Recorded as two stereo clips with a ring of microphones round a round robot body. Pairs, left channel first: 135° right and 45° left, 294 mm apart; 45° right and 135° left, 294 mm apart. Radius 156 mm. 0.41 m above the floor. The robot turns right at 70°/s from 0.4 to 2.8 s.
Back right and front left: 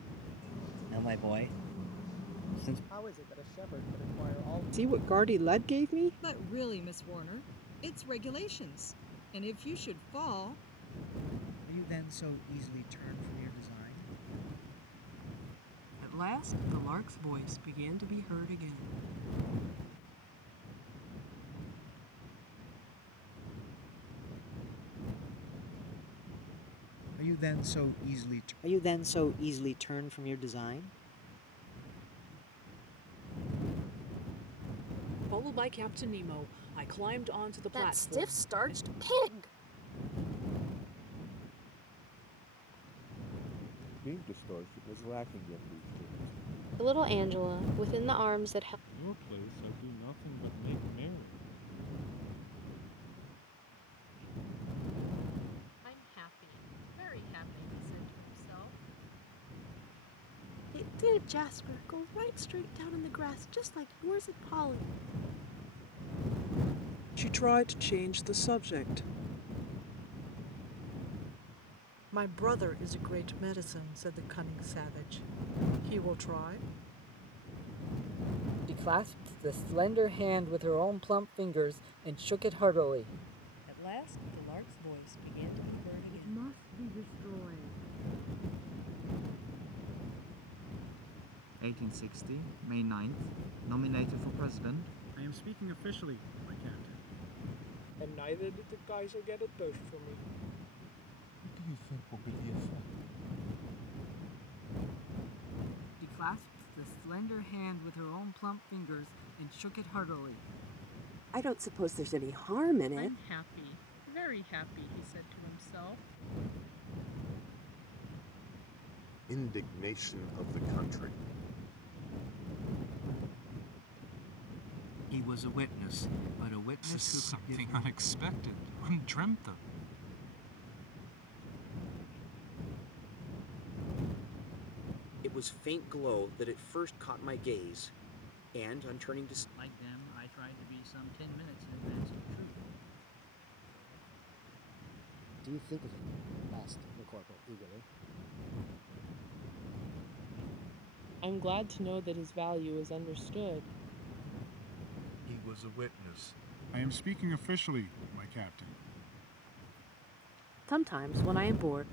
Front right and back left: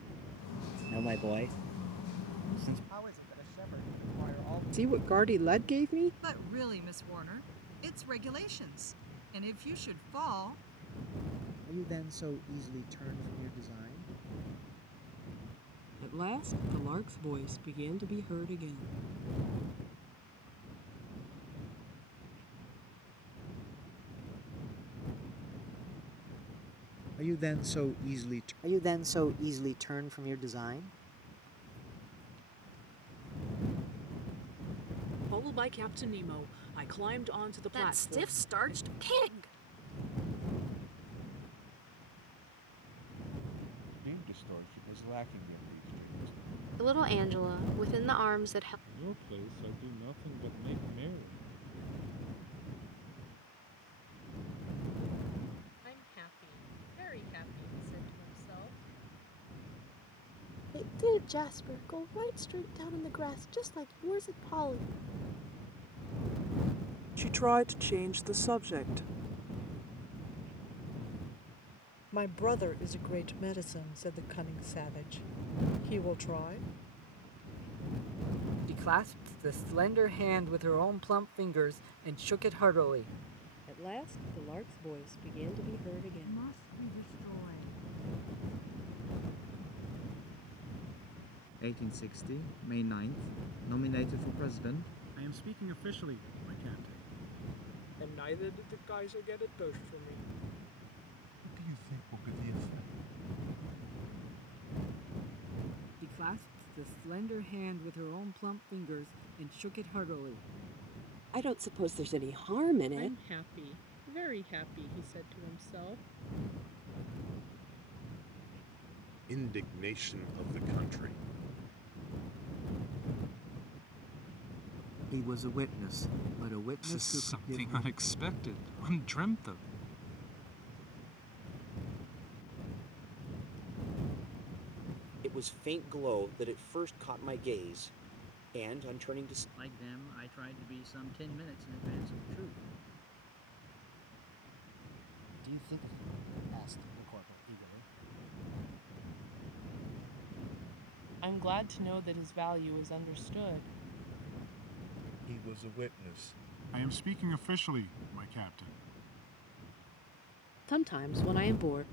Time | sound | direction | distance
0.9 | a man speaking | 35° left | ?
2.9 | a man speaking | 150° left | ?
4.7 | a woman speaking | 95° left | ?
6.2 | a woman speaking | 155° left | ?
11.7 | a man speaking | 145° right | ?
16.0 | a woman speaking | 65° left | ?
27.2 | a man speaking | 135° right | ?
28.6 | a man speaking | 165° right | ?
35.3 | a woman speaking | 100° left | ?
37.7 | a woman speaking | 120° left | ?
44.0 | a man speaking | 145° left | ?
46.8 | a woman speaking | 110° left | ?
48.9 | a man speaking | 175° right | ?
55.8 | a woman speaking | 100° right | ?
60.7 | a woman speaking | 120° right | ?
67.2 | a woman speaking | 150° right | ?
72.1 | a woman speaking | 10° left | ?
78.7 | a man speaking | 115° left | ?
83.7 | a woman speaking | 135° right | ?
86.1 | a woman speaking | 40° right | ?
91.6 | a man speaking | 10° left | ?
95.2 | a man speaking | 90° left | ?
98.0 | a woman speaking | 80° right | ?
101.4 | a man speaking | 155° left | ?
106.0 | a man speaking | 160° right | ?
111.3 | a woman speaking | 110° left | ?
113.0 | a woman speaking | 155° right | ?
119.3 | a man speaking | 155° left | ?
125.1 | a man speaking | 145° right | ?
126.8 | a man speaking | 45° left | ?
135.2 | a man speaking | 165° right | ?
139.6 | a man speaking | 135° right | ?
145.4 | a man speaking | 120° left | ?
151.2 | a woman speaking | 115° left | ?
155.3 | a man speaking | 75° left | ?
156.7 | a man speaking | 100° left | ?
160.7 | a woman speaking | 30° right | ?